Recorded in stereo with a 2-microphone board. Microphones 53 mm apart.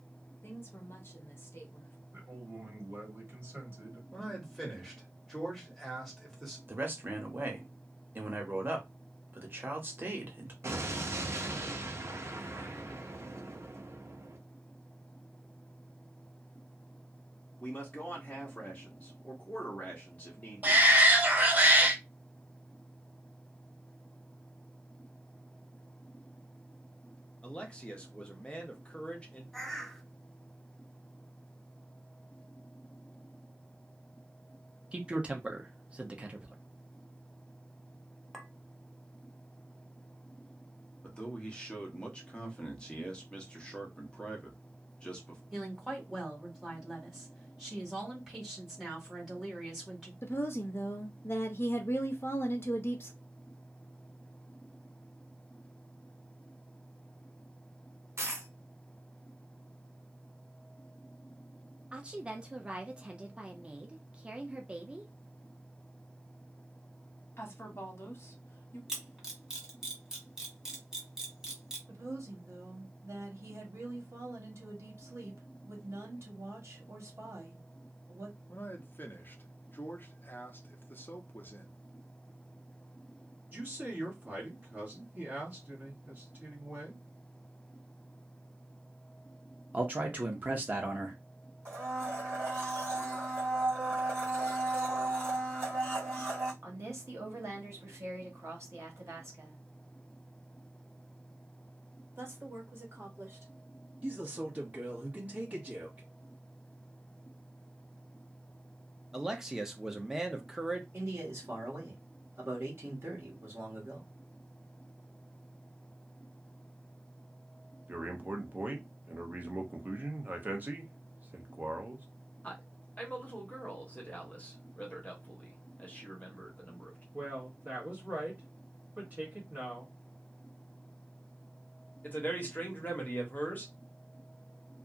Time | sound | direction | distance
0.4 | a woman speaking | 50° left (ahead or behind) | 1.0 m
2.1 | a man speaking | 50° right (ahead or behind) | 1.7 m
4.1 | a man speaking | 5° left (ahead or behind) | 1.4 m
6.7 | a man speaking | 40° right (ahead or behind) | 0.9 m
10.6 | an explosion | 55° right (ahead or behind) | 0.5 m
17.6 | a man speaking | 25° left (ahead or behind) | 0.9 m
20.6 | a shout | 35° right (ahead or behind) | 0.8 m
27.4 | a man speaking | 20° left (ahead or behind) | 0.7 m
29.5 | a bird | centre (ahead or behind) | 0.7 m
34.9 | a man speaking | 20° right (ahead or behind) | 0.6 m
38.3 | a clink | 5° right (ahead or behind) | 0.6 m
41.0 | a man speaking | 20° left (ahead or behind) | 0.8 m
45.5 | a woman speaking | 5° right (ahead or behind) | 1.7 m
50.2 | a woman speaking | 50° left (ahead or behind) | 0.5 m
58.2 | a dropped coin | 60° right (ahead or behind) | 1.2 m
61.9 | a woman speaking | 20° right (ahead or behind) | 0.5 m
67.4 | a woman speaking | 50° left (ahead or behind) | 0.9 m
68.9 | a camera shutter | 10° right (ahead or behind) | 1.1 m
71.9 | a woman speaking | 60° right (ahead or behind) | 1.2 m
78.5 | a man speaking | 40° left (ahead or behind) | 0.7 m
83.5 | a man speaking | 30° right (ahead or behind) | 1.5 m
89.7 | a man speaking | 35° right (ahead or behind) | 0.6 m
91.7 | a blender | 50° right (ahead or behind) | 1.6 m
96.6 | a woman speaking | 60° right (ahead or behind) | 1.3 m
102.2 | a woman speaking | 45° right (ahead or behind) | 1.4 m
104.0 | a man speaking | 30° right (ahead or behind) | 1.3 m
109.1 | a man speaking | 10° right (ahead or behind) | 0.6 m
110.9 | a man speaking | 50° right (ahead or behind) | 1.4 m
117.9 | a man speaking | 35° right (ahead or behind) | 0.7 m
122.4 | a man speaking | 30° left (ahead or behind) | 0.9 m
127.1 | a woman speaking | 30° right (ahead or behind) | 1.5 m
132.0 | a man speaking | 35° left (ahead or behind) | 1.0 m